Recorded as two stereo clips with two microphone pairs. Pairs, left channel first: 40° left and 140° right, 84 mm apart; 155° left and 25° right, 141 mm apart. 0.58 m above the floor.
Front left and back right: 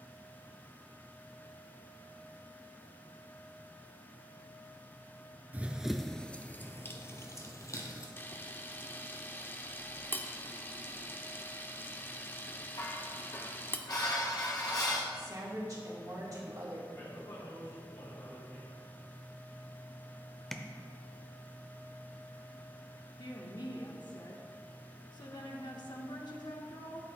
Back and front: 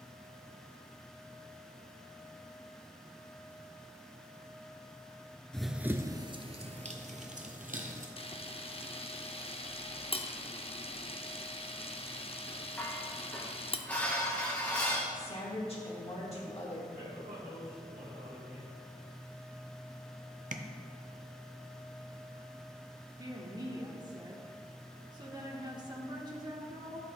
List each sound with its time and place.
5.5 s running footsteps: 130° right, 0.5 m; by 8.1 s 10° right, 1.4 m
8.2 s a camera shutter: 110° left, 0.6 m
12.8 s dishes clattering: 80° left, 2.5 m
15.1 s a woman speaking: 170° right, 1.5 m
16.9 s a man speaking: 20° right, 3 m
20.5 s tapping: 45° right, 0.6 m
23.2 s a woman speaking: 30° left, 1.1 m